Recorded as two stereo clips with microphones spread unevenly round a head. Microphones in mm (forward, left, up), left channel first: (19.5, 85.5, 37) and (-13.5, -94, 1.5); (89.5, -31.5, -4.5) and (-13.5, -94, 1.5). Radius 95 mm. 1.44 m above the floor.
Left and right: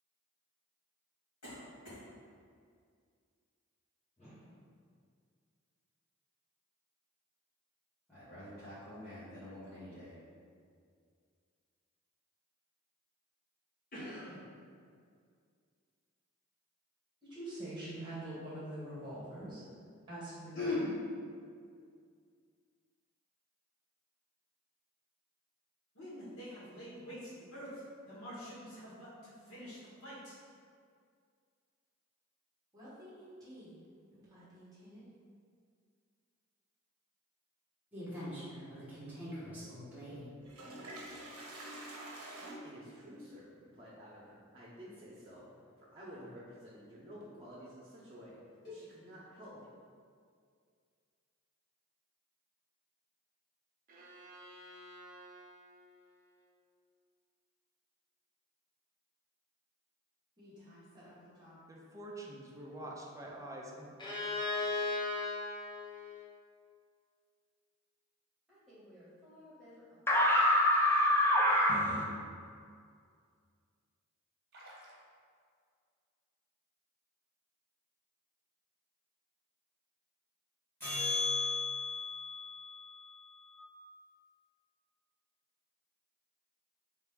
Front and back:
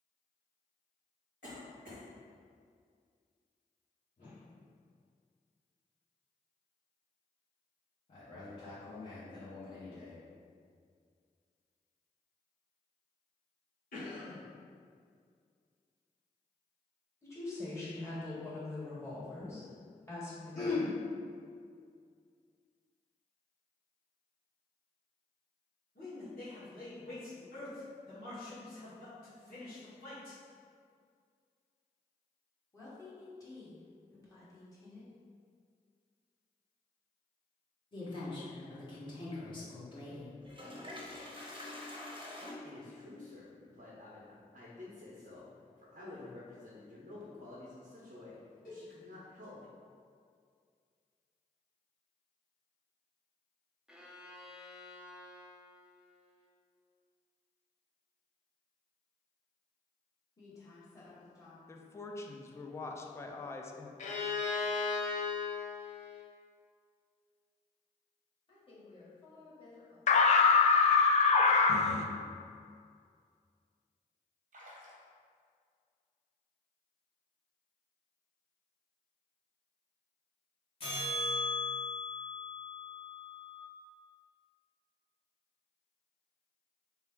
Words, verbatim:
I'd rather tackle a man than a woman any day. Did you say she handled one of the revolvers? Asked the man. When they have laid waste the earth, the Marshals have but to finish the fight. Wealthy indeed, replied the attendant. The adventure of the cantankerous old lady. That is true, sir, replied Abaddon. I did say so, for I would have represented your noble qualities in such a way that she could not help me. Meantime, set up with John. Their fortunes were watched by eyes in. I think we are far better off.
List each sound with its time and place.
1.4 s a cough: 75° left, 1.9 m
4.2 s a whoosh: 25° left, 1.7 m
8.1 s a man speaking: 10° right, 1.3 m
13.9 s a cough: 35° left, 1.3 m
17.2 s a woman speaking: 35° right, 1.8 m
20.6 s throat clearing: 75° left, 1.0 m
25.9 s a man speaking: 65° left, 1.6 m
32.7 s a woman speaking: 30° right, 1.4 m
37.9 s a woman speaking: 20° right, 1.6 m
40.4 s a toilet flushing: 110° right, 0.7 m
42.6 s a man speaking: 165° right, 0.6 m
48.6 s a cowbell: 65° left, 1.3 m
53.9 s a violin: 65° right, 0.6 m
60.4 s a woman speaking: 30° right, 1.3 m
61.7 s a woman speaking: 35° right, 0.5 m
64.0 s a violin: 10° left, 0.6 m
68.5 s a woman speaking: 10° right, 1.9 m
70.1 s a scream: 5° left, 0.5 m
74.5 s a splash: 145° right, 0.8 m
80.8 s a bell: 15° left, 1.6 m